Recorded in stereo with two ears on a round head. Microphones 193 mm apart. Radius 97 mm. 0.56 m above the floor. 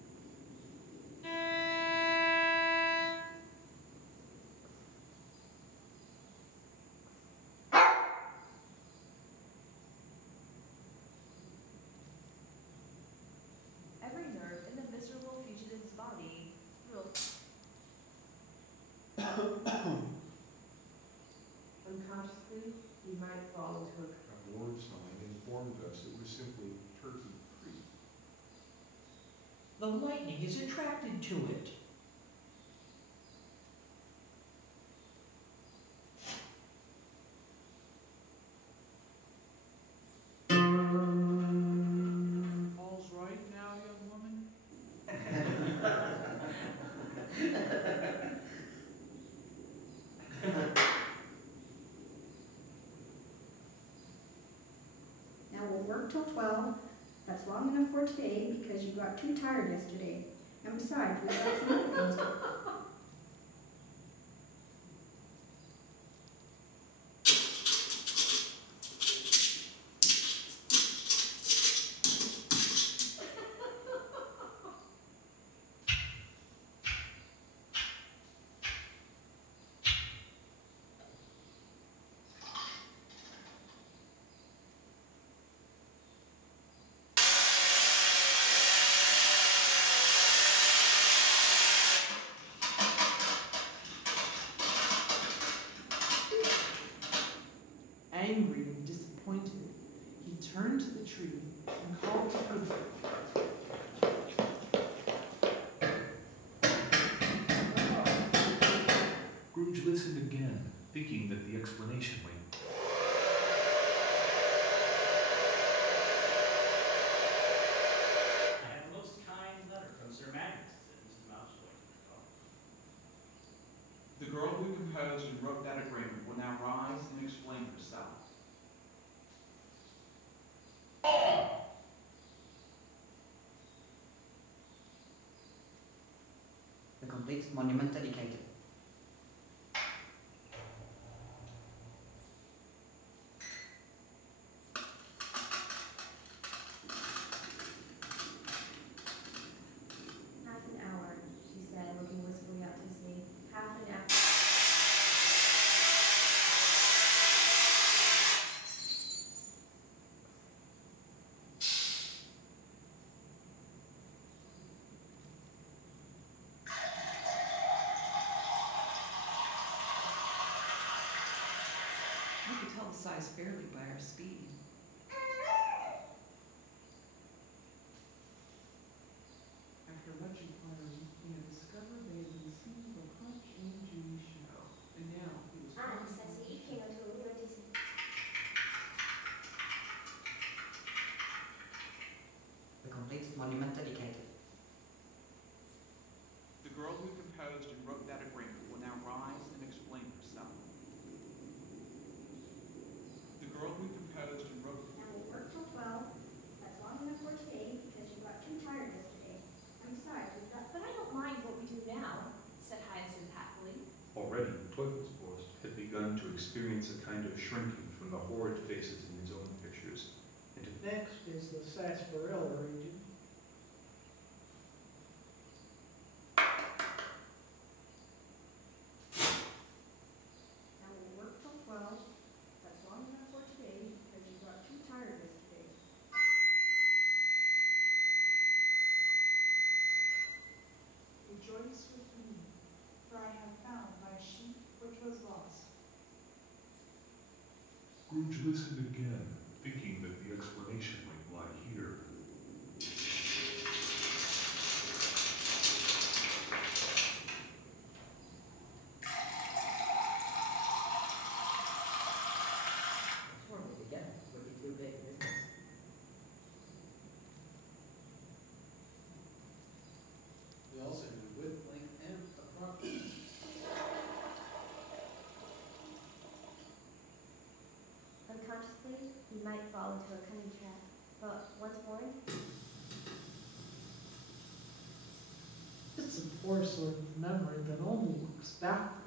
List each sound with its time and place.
1.2 s a violin: 55° left (ahead or behind), 1.0 m
7.7 s a dog barking: 20° left (ahead or behind), 2 m
14.0 s a woman speaking: 10° left (ahead or behind), 0.7 m
17.1 s keys jangling: 15° left (ahead or behind), 0.9 m
19.2 s a cough: 20° left (ahead or behind), 0.6 m
21.8 s a woman speaking: 20° right (ahead or behind), 1.3 m
24.3 s a man speaking: 5° left (ahead or behind), 1.9 m
29.8 s a man speaking: 25° left (ahead or behind), 0.8 m
36.2 s a whoosh: 30° left (ahead or behind), 0.6 m
40.5 s a guitar: 40° left (ahead or behind), 1.5 m
42.8 s a woman speaking: 5° right (ahead or behind), 0.7 m
45.1 s laughter: 20° right (ahead or behind), 1.3 m
50.8 s a clap: 35° left (ahead or behind), 1.4 m
55.5 s a woman speaking: 45° left (ahead or behind), 0.9 m
61.3 s a giggle: 15° left (ahead or behind), 1.5 m
67.2 s writing: 70° left (ahead or behind), 0.5 m
73.2 s a giggle: 20° left (ahead or behind), 1.7 m
75.9 s a whoosh: 25° left (ahead or behind), 2 m
81.0 s a dropped coin: 60° left (ahead or behind), 2 m
87.2 s hammering: 60° right (ahead or behind), 0.6 m
92.1 s a dropped coin: 80° left, 1.9 m
96.3 s a cowbell: 40° left (ahead or behind), 0.9 m
98.1 s a woman speaking: 25° right (ahead or behind), 0.7 m
101.7 s running footsteps: 30° left (ahead or behind), 2 m; by 105.6 s 50° right (ahead or behind), 0.9 m
105.8 s hammering: 35° right (ahead or behind), 0.5 m
109.5 s a man speaking: centre (ahead or behind), 0.7 m
112.5 s a hair dryer: 20° right (ahead or behind), 1.0 m
118.6 s a man speaking: 45° left (ahead or behind), 1.9 m
124.2 s a woman speaking: 20° left (ahead or behind), 1.0 m
131.0 s a shout: 5° right (ahead or behind), 0.8 m
137.0 s a man speaking: 5° right (ahead or behind), 0.9 m
139.7 s a sliding door: 5° left (ahead or behind), 1.7 m
143.4 s a clink: 10° left (ahead or behind), 1.4 m
144.8 s a dropped coin: 5° left (ahead or behind), 0.6 m
150.4 s a woman speaking: 40° right (ahead or behind), 1.1 m
154.1 s hammering: 40° left (ahead or behind), 2.0 m
158.4 s dishes clattering: 50° left (ahead or behind), 1.6 m
161.6 s a hiss: 60° left (ahead or behind), 2 m
166.7 s a running tap: 60° left (ahead or behind), 1.0 m
172.4 s a woman speaking: 35° right (ahead or behind), 0.7 m
175.1 s a baby crying: 45° left (ahead or behind), 2.0 m
179.9 s a woman speaking: 15° left (ahead or behind), 1.5 m
185.8 s a woman speaking: 35° left (ahead or behind), 1.3 m
187.7 s typing on a keyboard: 45° left (ahead or behind), 2 m
192.8 s a man speaking: 55° right (ahead or behind), 1.1 m
196.6 s a woman speaking: centre (ahead or behind), 0.7 m
203.4 s a woman speaking: 35° right (ahead or behind), 0.7 m
204.9 s a woman speaking: 55° left (ahead or behind), 1.9 m
210.7 s a woman speaking: 10° right (ahead or behind), 1.1 m
214.2 s a man speaking: 10° left (ahead or behind), 1.0 m
220.8 s a man speaking: centre (ahead or behind), 1.3 m
226.4 s a clap: 25° right (ahead or behind), 0.9 m
229.1 s a whoosh: 25° left (ahead or behind), 0.8 m
230.8 s a woman speaking: 10° left (ahead or behind), 0.8 m
236.1 s a flute: 15° left (ahead or behind), 1.5 m
241.2 s a woman speaking: 10° left (ahead or behind), 1.7 m
248.1 s a man speaking: centre (ahead or behind), 1.2 m
252.8 s frying: 80° left, 1.2 m
257.3 s a sliding door: 35° right (ahead or behind), 1.1 m
259.0 s a running tap: 40° left (ahead or behind), 0.5 m
263.3 s a man speaking: 30° left (ahead or behind), 1.3 m
265.2 s cutlery clinking: 70° left (ahead or behind), 1.2 m
270.7 s a man speaking: 45° left (ahead or behind), 1.4 m
272.8 s a toilet flushing: 40° right (ahead or behind), 0.5 m
278.3 s a woman speaking: 15° right (ahead or behind), 0.7 m
282.3 s a running tap: 40° left (ahead or behind), 1.3 m
286.0 s a woman speaking: 5° left (ahead or behind), 1.2 m